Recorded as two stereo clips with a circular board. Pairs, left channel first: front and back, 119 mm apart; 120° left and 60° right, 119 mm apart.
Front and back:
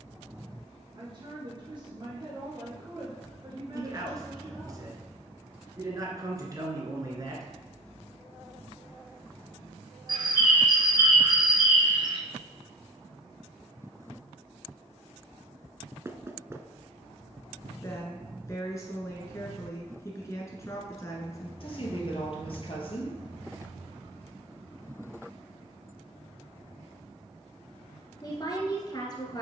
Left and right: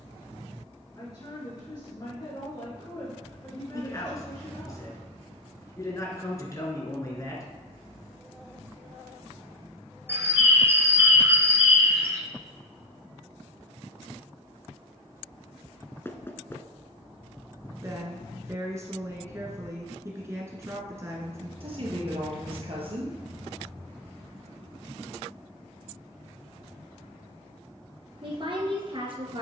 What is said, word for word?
I turned and twisted my head all I could, but he managed to push it out. He said. You did not come to tell me only that. Then, very slowly and carefully, he began to drop the diamonds. Does he leave it all to his cousin? We find these cats require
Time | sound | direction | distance
0.9 | a woman speaking | 155° left | 2.5 m
3.7 | a man speaking | 155° left | 1.7 m
10.1 | a bird | 130° right | 1.3 m
16.1 | knocking | 155° left | 0.8 m
17.8 | a woman speaking | 25° right | 1.2 m
21.6 | a woman speaking | 30° right | 2.5 m
28.2 | a woman speaking | 40° right | 1.7 m